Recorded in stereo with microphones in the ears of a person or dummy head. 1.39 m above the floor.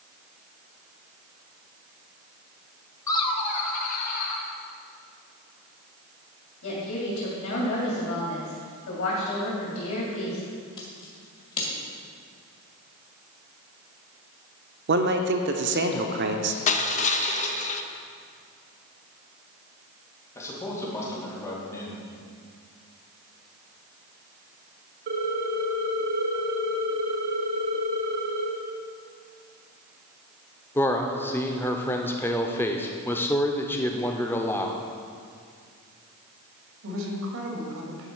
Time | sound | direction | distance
3.1 | laughter | 25° left (ahead or behind) | 1.0 m
6.6 | a woman speaking | 70° left (ahead or behind) | 3 m
10.8 | scissors | 30° left (ahead or behind) | 2 m
14.9 | a man speaking | 55° right (ahead or behind) | 0.5 m
16.7 | crushing | 40° left (ahead or behind) | 0.5 m
20.4 | a man speaking | 20° left (ahead or behind) | 2.5 m
25.1 | a ringtone | 50° right (ahead or behind) | 0.8 m
30.8 | a man speaking | 15° left (ahead or behind) | 0.6 m
36.8 | a woman speaking | 70° right (ahead or behind) | 2.5 m